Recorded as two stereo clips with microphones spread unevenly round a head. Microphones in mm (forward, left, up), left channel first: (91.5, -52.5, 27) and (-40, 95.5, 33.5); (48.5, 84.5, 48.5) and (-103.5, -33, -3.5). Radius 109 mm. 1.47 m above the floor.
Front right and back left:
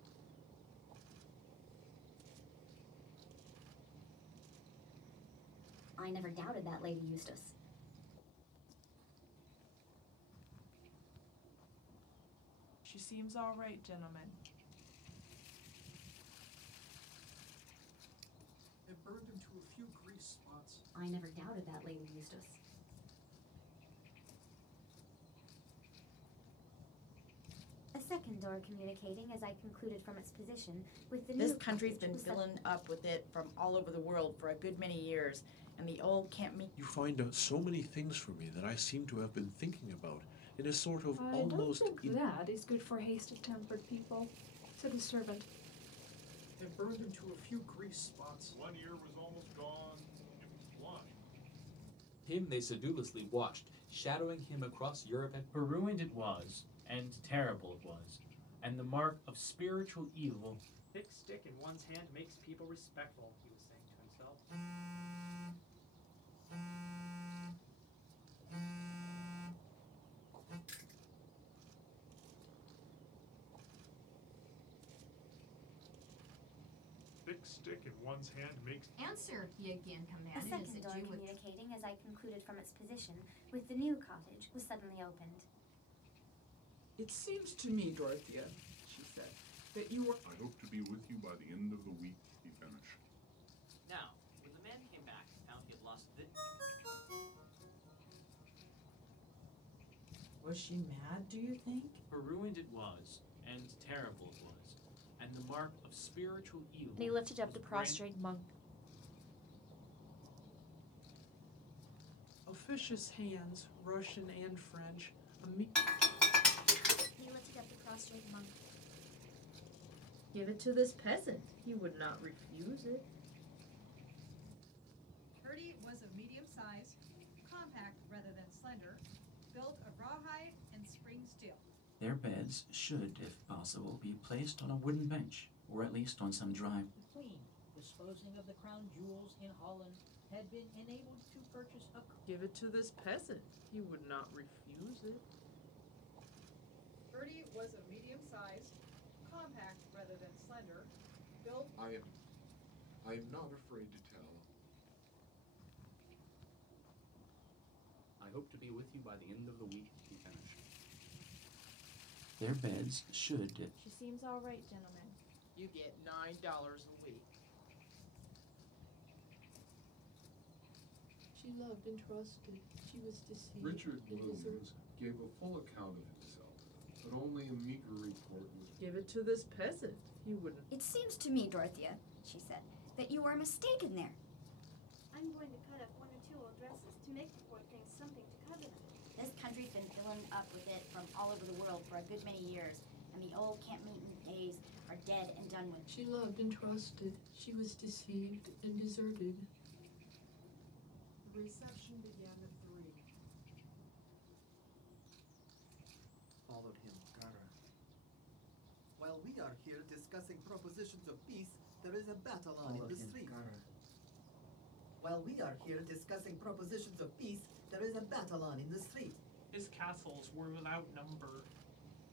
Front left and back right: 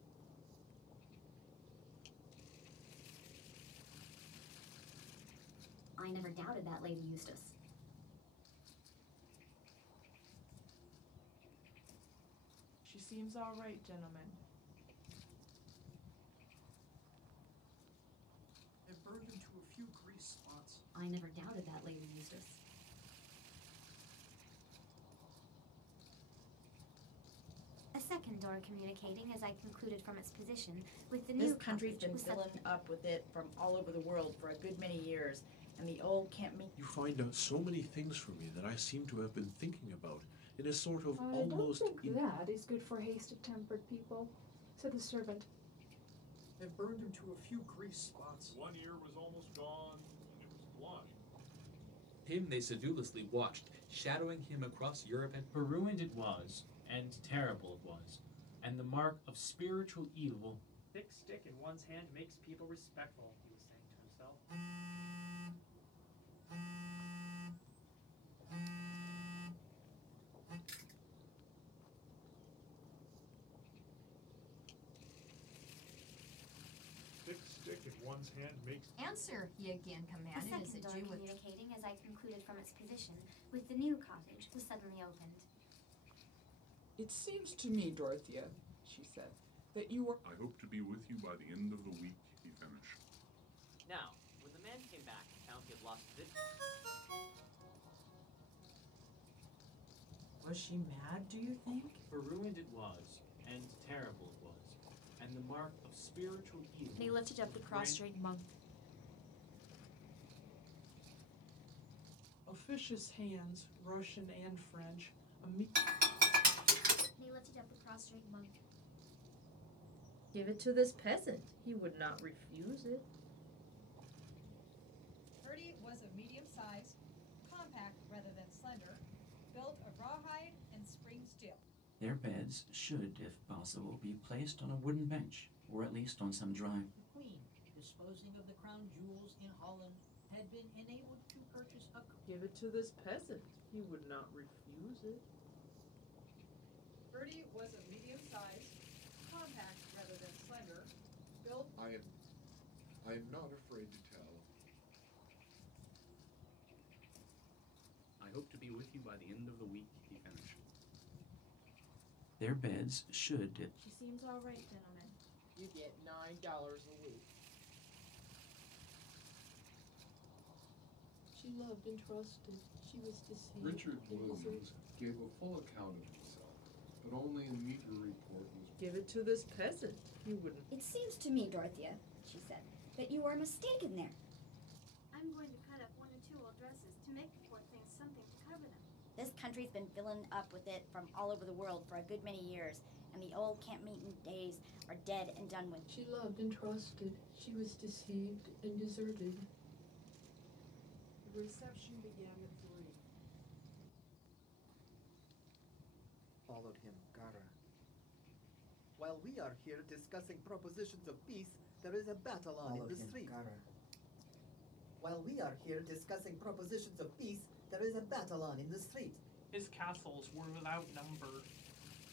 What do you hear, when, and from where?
6.0 s a woman speaking: 25° left, 1.0 m
12.8 s a woman speaking: 50° right, 0.6 m
18.9 s a woman speaking: 170° left, 1.2 m
20.9 s a woman speaking: 165° right, 1.4 m
27.9 s a woman speaking: 130° right, 0.5 m
31.4 s a woman speaking: 10° right, 0.6 m
36.8 s a man speaking: 10° right, 0.5 m
41.2 s a woman speaking: 70° right, 0.8 m
46.6 s a woman speaking: 25° right, 1.0 m
48.5 s a man speaking: 150° left, 1.1 m
52.3 s a man speaking: 120° right, 0.7 m
55.5 s a man speaking: 35° left, 0.9 m
60.9 s a man speaking: 5° right, 0.8 m
64.5 s a phone buzzing: 170° right, 1.1 m
70.7 s chewing: 155° right, 1.4 m
77.3 s a man speaking: 70° right, 0.7 m
79.0 s a woman speaking: 130° left, 1.4 m
80.3 s a woman speaking: 30° left, 1.0 m
87.0 s a woman speaking: 155° left, 0.8 m
90.2 s a man speaking: 175° right, 0.6 m
93.9 s a man speaking: 135° left, 1.0 m
96.3 s a ringtone: 175° left, 0.9 m
100.4 s a woman speaking: 160° right, 1.3 m
102.1 s a man speaking: 40° right, 0.9 m
107.0 s a woman speaking: 45° left, 0.5 m
112.5 s a woman speaking: 25° right, 0.9 m
115.8 s breaking glass: 135° right, 1.3 m
117.2 s a woman speaking: 10° right, 0.7 m
120.3 s a woman speaking: 175° left, 0.8 m
125.4 s a woman speaking: 100° left, 0.9 m
132.0 s a man speaking: 70° right, 1.0 m
137.0 s a man speaking: 125° right, 0.8 m
142.3 s a woman speaking: 40° right, 0.5 m
147.1 s a woman speaking: 175° right, 1.1 m
151.8 s a man speaking: 175° right, 1.1 m
158.2 s a man speaking: 65° left, 0.7 m
162.4 s a man speaking: 65° left, 0.5 m
163.8 s a woman speaking: 5° left, 0.6 m
165.6 s a woman speaking: 75° right, 0.6 m
171.3 s a woman speaking: 85° left, 0.6 m
173.6 s a man speaking: 175° left, 1.2 m
178.8 s a woman speaking: 175° left, 0.6 m
180.7 s a woman speaking: 70° right, 0.6 m
185.1 s a woman speaking: 10° left, 0.9 m
189.2 s a woman speaking: 125° left, 0.7 m
195.9 s a woman speaking: 55° right, 1.1 m
201.2 s a woman speaking: 165° left, 1.0 m
206.5 s a man speaking: 125° left, 0.7 m
212.6 s a man speaking: 150° left, 1.2 m
219.5 s a woman speaking: 125° left, 1.2 m